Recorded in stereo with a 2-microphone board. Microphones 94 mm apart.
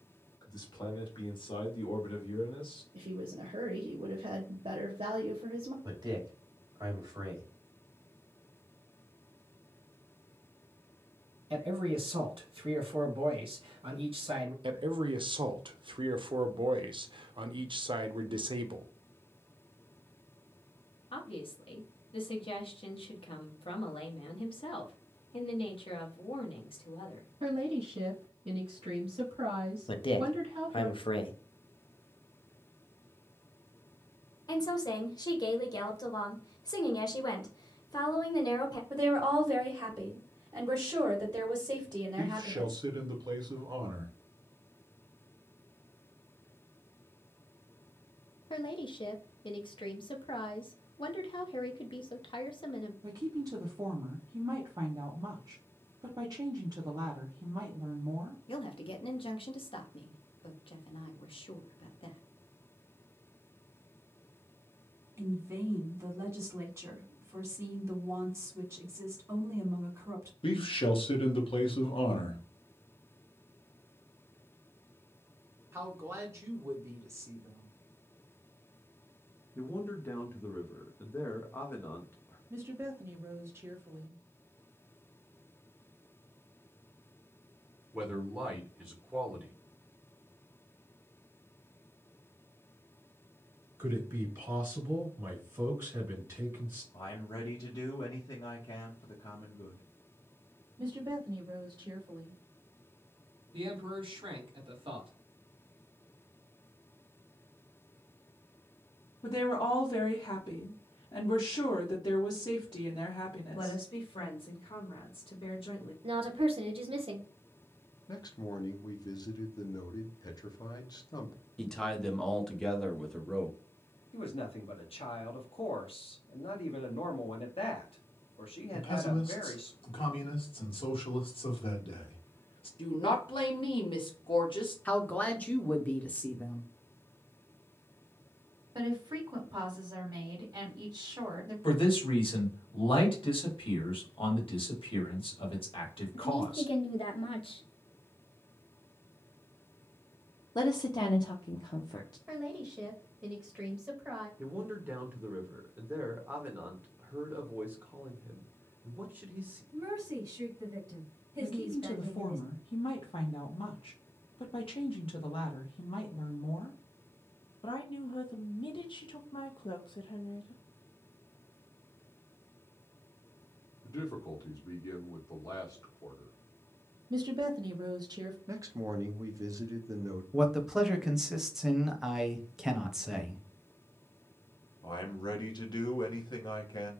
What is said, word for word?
Could this planet be inside the orbit of Uranus? If he was in a hurry, he would have had better value for his money. But Dick, I'm afraid. At every assault, three or four boys on each side... At every assault, three or four boys on each side were disabled. Obviously, the suggestion should come from a layman himself, in the nature of warnings to others. Her ladyship, in extreme surprise, but Dick, wondered how... I'm afraid. And so saying, she gaily galloped along, singing as she went, following the narrow path. But they were all very happy, and were sure that there was safety in their happiness. Each shall sit in the place of honor. Her ladyship, in extreme surprise, wondered how Harry could be so tiresome and... By keeping to the former, he might find out much, but by changing to the latter, he might learn more. You'll have to get an injunction to stop me. Both Jeff and I were sure about that. In vain, the legislature, foreseeing the wants which exist only among a corrupt... Each shall sit in the place of honor. How glad you would be to see them. They wandered down to the river, and there, Avenant... Mister Bethany rose cheerfully. Whether light is a quality. Could it be possible my folks have been taken... I'm ready to do anything I can for the common good. Mister Bethany rose cheerfully. The Emperor shrank at the thought. But they were all very happy, and were sure that there was safety in their happiness. Let us be friends and comrades to bear jointly. Not a personage is missing. Next morning we visited the noted petrified stump. He tied them all together with a rope. He was nothing but a child, of course, and not even a normal one at that, for she had had a very... The communists and socialists of that day. Do not blame me, Miss Gorgeous. How glad you would be to see them. But if frequent pauses are made, and each short... The For this reason, light disappears on the disappearance of its active cause. He can do that much. Let us sit down and talk in comfort. Her ladyship, in extreme surprise... They wandered down to the river, and there Avenant heard a voice calling him. And what should he see? Mercy, shrieked the victim. His by keeping to the former, he might find out much, but by changing to the latter, he might learn more. But I knew her the minute she took my cloak, said Henrietta. The difficulties begin with the last quarter. Mister Bethany rose cheerfully. Next morning we visited the note. What the pleasure consists in, I cannot say. I'm ready to do anything I can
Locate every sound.
0.4 s a man speaking: 45° left (ahead or behind), 1.6 m; by 2.8 s 65° left (ahead or behind), 1.1 m
2.9 s a woman speaking: 75° right (ahead or behind), 0.8 m
5.8 s a man speaking: 40° right (ahead or behind), 1.7 m
11.5 s a man speaking: 70° right (ahead or behind), 1.7 m
14.6 s a man speaking: 60° right (ahead or behind), 0.5 m
21.1 s a woman speaking: 70° left (ahead or behind), 1.1 m
27.4 s a woman speaking: 80° right, 1.6 m
29.9 s a man speaking: 65° left (ahead or behind), 0.6 m
34.5 s a woman speaking: 45° left (ahead or behind), 1.0 m
38.9 s a woman speaking: 40° right (ahead or behind), 1.6 m
42.2 s a man speaking: 50° right (ahead or behind), 0.8 m
48.5 s a woman speaking: 60° left (ahead or behind), 0.8 m
53.0 s a woman speaking: 45° right (ahead or behind), 0.7 m
58.5 s a woman speaking: 70° left (ahead or behind), 0.9 m
65.2 s a woman speaking: 30° right (ahead or behind), 1.6 m
70.4 s a man speaking: 70° left (ahead or behind), 0.9 m
75.7 s a woman speaking: 30° right (ahead or behind), 1.2 m
79.5 s a man speaking: 25° left (ahead or behind), 0.6 m
82.5 s a woman speaking: 25° right (ahead or behind), 0.9 m
87.9 s a man speaking: 15° right (ahead or behind), 1.1 m
93.8 s a man speaking: 40° right (ahead or behind), 1.8 m
96.9 s a man speaking: 55° left (ahead or behind), 0.8 m
100.8 s a woman speaking: 50° right (ahead or behind), 1.6 m
103.5 s a man speaking: 65° right (ahead or behind), 1.6 m
109.2 s a woman speaking: 65° left (ahead or behind), 1.0 m
113.5 s a woman speaking: 65° left (ahead or behind), 1.2 m
116.0 s a woman speaking: 85° right, 0.8 m
118.1 s a man speaking: 45° left (ahead or behind), 0.7 m
121.6 s a man speaking: 5° left (ahead or behind), 0.7 m
124.1 s a man speaking: 85° left, 1.1 m
128.7 s a man speaking: 75° left (ahead or behind), 1.2 m
132.8 s a woman speaking: 60° left (ahead or behind), 1.2 m
134.8 s a woman speaking: 15° left (ahead or behind), 0.5 m
138.8 s a woman speaking: 45° right (ahead or behind), 1.7 m
141.6 s a man speaking: 70° left (ahead or behind), 1.4 m
146.1 s a woman speaking: 70° left (ahead or behind), 0.8 m
150.6 s a woman speaking: 50° left (ahead or behind), 0.5 m
152.3 s a woman speaking: 25° right (ahead or behind), 1.2 m
154.4 s a man speaking: 20° right (ahead or behind), 1.1 m
159.7 s a woman speaking: 40° right (ahead or behind), 1.8 m
161.4 s a woman speaking: 70° left (ahead or behind), 0.8 m
167.6 s a woman speaking: 60° left (ahead or behind), 0.5 m
173.8 s a man speaking: 40° left (ahead or behind), 0.9 m
177.1 s a woman speaking: 45° right (ahead or behind), 0.8 m
178.5 s a man speaking: 35° right (ahead or behind), 0.6 m
180.3 s a man speaking: 5° right (ahead or behind), 0.7 m
184.8 s a man speaking: 50° left (ahead or behind), 0.9 m